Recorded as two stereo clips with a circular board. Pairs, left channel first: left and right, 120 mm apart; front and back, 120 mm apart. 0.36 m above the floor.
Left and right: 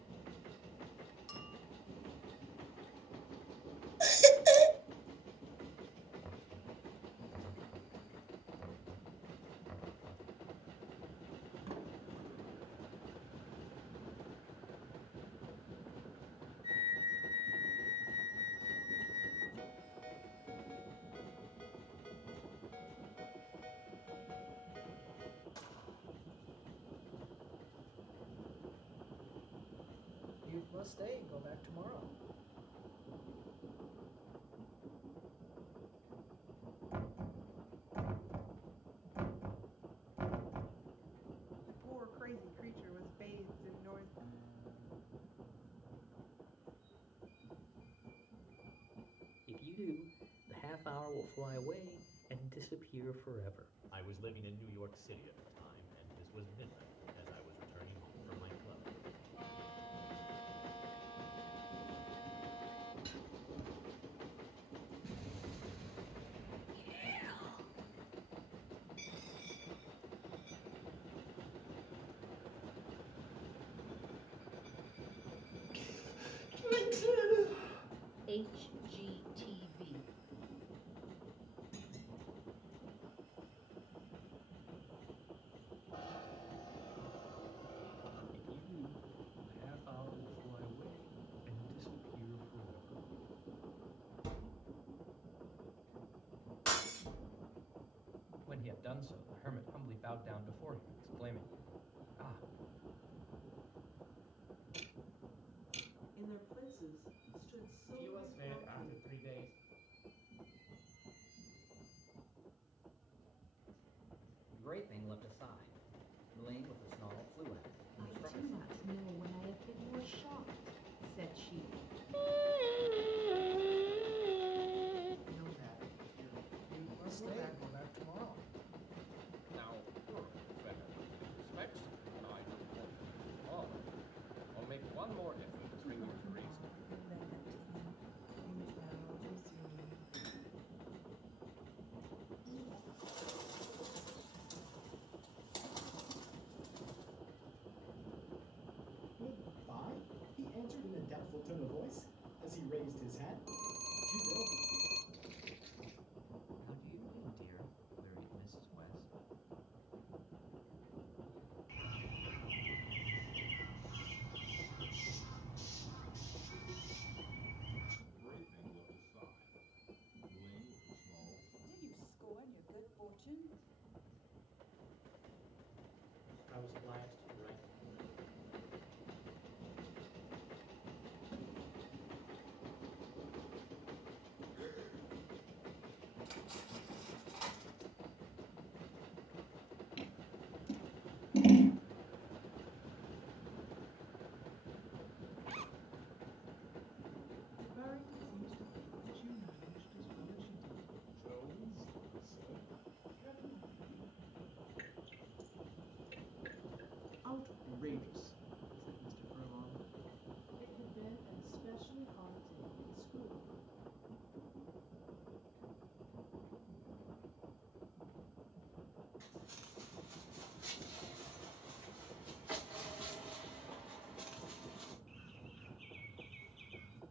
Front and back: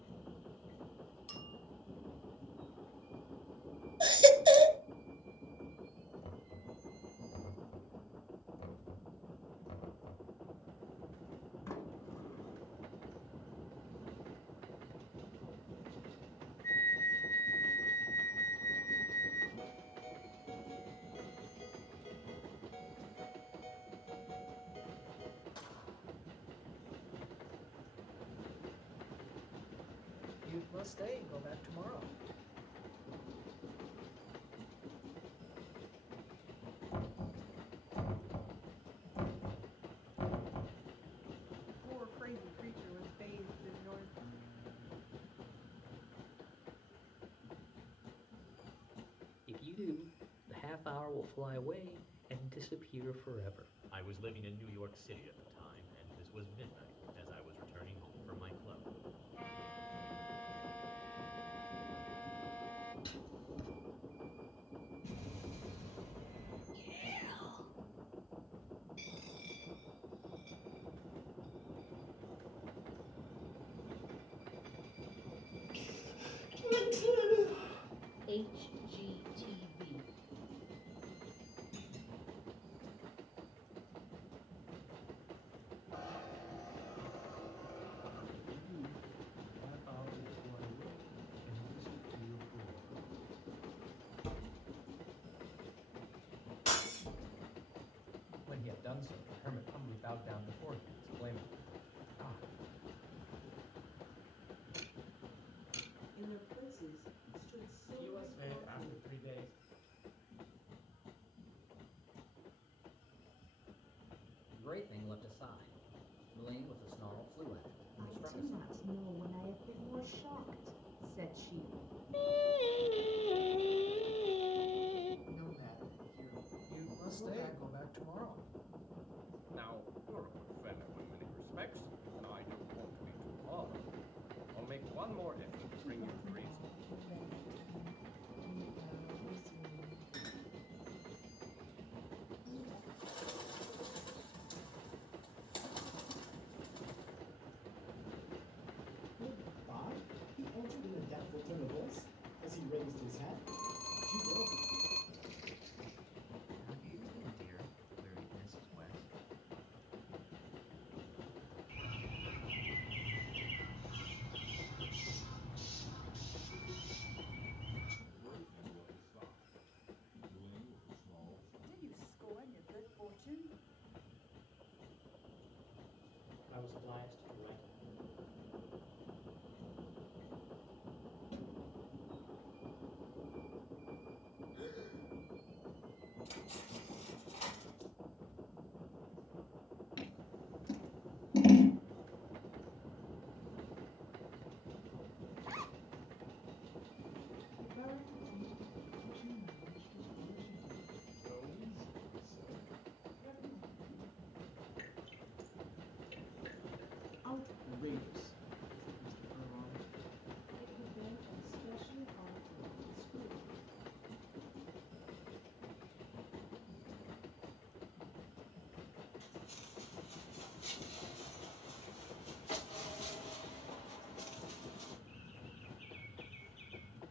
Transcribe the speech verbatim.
You must stay and go back tomorrow. The poor crazy creature was bathed in noise. If you do, the half hour will fly away and disappear forever. I was living in New York City at the time, and this was midnight as I was returning home from my club. H G T V. If you do, the half hour will fly away and disappear forever. When he had done so, the hermit humbly bowed down before him, exclaiming, "Ah!" In their places stood silver. He was fed after three days. The gray thing leapt aside. Ling with a snarl flew at it. And I do not know when I have been more shocked, said she. No matter, you you must stay and go back tomorrow. Now, you're a good fellow in many respects, and I don't want to be too hard on you. I'll make one more effort to he bring you to reason. Out the relative in the Bowser's room. Goodbye? He answered in a doubtful tone of voice as he raised his hat. Two girls. How do you do, dear? Queried Missus West. The gray thing leapt aside. Ling with a snarl. Did you scorn your good fortune? I was obliged to wed. The Baron seemed to think that you managed as well as you did. Jones, I said, have you heeded? Outrageous, said Mister Furlong. It had been an especially hard day in school.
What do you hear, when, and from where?
1.3 s a bell: 25° right, 4.5 m
4.0 s a baby crying: 145° right, 0.7 m
6.2 s knocking: 5° left, 0.9 m
11.7 s a sliding door: 60° right, 1.7 m
16.6 s a flute: 65° left, 1.1 m
19.6 s a ringtone: 10° left, 2.5 m
25.6 s a gunshot: 40° left, 2 m
30.4 s a man speaking: 85° right, 1.9 m
36.9 s knocking: 20° right, 1.8 m
41.7 s a woman speaking: 125° right, 1.4 m
44.2 s a guitar: 15° right, 2.5 m
49.5 s a man speaking: 60° left, 0.8 m
53.9 s a man speaking: 80° left, 1.2 m
59.3 s a violin: 75° left, 0.7 m
63.0 s writing: 45° right, 2.5 m
65.0 s an explosion: straight ahead, 3 m
66.7 s a shout: 15° left, 5.5 m
69.0 s a dropped coin: 10° left, 6 m
75.7 s a sneeze: 5° left, 8 m
78.3 s a woman speaking: 5° left, 1.0 m
81.7 s a clunk: 20° left, 2 m
85.9 s a zipper: 50° left, 2 m
88.3 s a man speaking: 5° right, 2.5 m
94.2 s a thud: 30° right, 3.5 m
96.7 s breaking glass: 5° left, 5.5 m
98.5 s a man speaking: 15° right, 1.6 m
104.7 s ticking: 115° right, 1.3 m
106.2 s a woman speaking: 15° left, 4 m
107.9 s a woman speaking: 35° left, 1.9 m
114.5 s a man speaking: 25° left, 1.2 m
118.0 s a woman speaking: 160° right, 1.3 m
122.1 s singing: 15° right, 0.5 m
125.3 s a man speaking: 35° right, 3 m
126.7 s a man speaking: 40° left, 2 m
129.5 s a man speaking: 120° right, 1.1 m
135.8 s a woman speaking: 10° left, 4 m
138.4 s a woman speaking: 15° right, 3.5 m
140.1 s a clink: 50° left, 1.6 m
142.4 s a bird: 40° left, 3.5 m
149.2 s a man speaking: 5° left, 6 m
153.5 s a phone ringing: 75° right, 1.4 m
155.1 s crumpling: 10° right, 3.5 m
156.6 s a man speaking: 100° left, 1.7 m
161.7 s a bird: 25° left, 3 m
168.1 s a man speaking: 25° right, 3.5 m
171.7 s a woman speaking: 65° left, 1.5 m
176.5 s a man speaking: 10° left, 5 m
181.3 s a thud: 15° right, 7.5 m
184.5 s breathing: 25° right, 1.1 m
186.2 s cutlery clinking: 10° right, 6 m
190.0 s scissors: 50° left, 2 m
195.4 s a zipper: 115° right, 0.7 m
197.6 s a woman speaking: 5° right, 4.5 m
201.1 s a man speaking: 5° right, 7.5 m
204.8 s dripping: 20° right, 3.5 m
207.2 s a woman speaking: 40° right, 3 m
210.6 s a woman speaking: straight ahead, 8 m
219.2 s footsteps: 20° right, 6.5 m; by 225.0 s 5° right, 3 m
225.1 s a bird: straight ahead, 1.4 m